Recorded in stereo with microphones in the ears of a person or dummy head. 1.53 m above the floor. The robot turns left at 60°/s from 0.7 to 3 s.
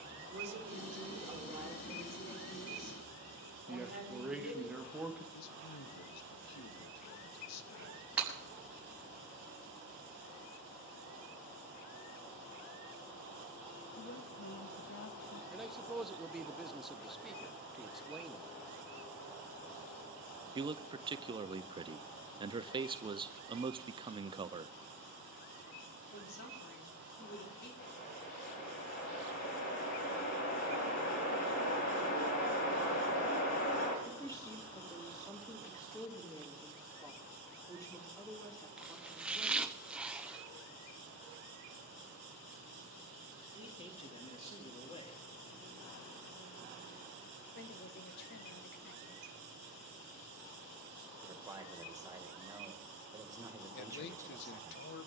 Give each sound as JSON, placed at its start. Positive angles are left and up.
{"t": 0.3, "sound": "a woman speaking", "azimuth_deg": -120, "distance_m": 6.5}
{"t": 3.7, "sound": "a man speaking", "side_deg": -5, "distance_m": 1.1}
{"t": 5.3, "sound": "a man speaking", "side_deg": 80, "distance_m": 1.3}
{"t": 8.2, "sound": "breaking glass", "side_deg": -5, "distance_m": 6.5}
{"t": 14.0, "sound": "a woman speaking", "side_deg": 65, "distance_m": 1.2}
{"t": 15.5, "sound": "a man speaking", "side_deg": 0, "distance_m": 0.6}
{"t": 20.6, "sound": "a man speaking", "side_deg": -25, "distance_m": 0.6}
{"t": 26.1, "sound": "a woman speaking", "side_deg": 55, "distance_m": 4.5}
{"t": 27.8, "sound": "a whoosh", "side_deg": 65, "distance_m": 5.0}
{"t": 34.0, "sound": "a woman speaking", "side_deg": 20, "distance_m": 3.0}
{"t": 38.8, "sound": "chopping", "side_deg": -5, "distance_m": 0.6}
{"t": 43.5, "sound": "a man speaking", "side_deg": 35, "distance_m": 2.5}
{"t": 47.5, "sound": "a woman speaking", "side_deg": 55, "distance_m": 1.6}
{"t": 51.2, "sound": "a man speaking", "side_deg": -15, "distance_m": 1.9}
{"t": 53.7, "sound": "a man speaking", "side_deg": 60, "distance_m": 1.4}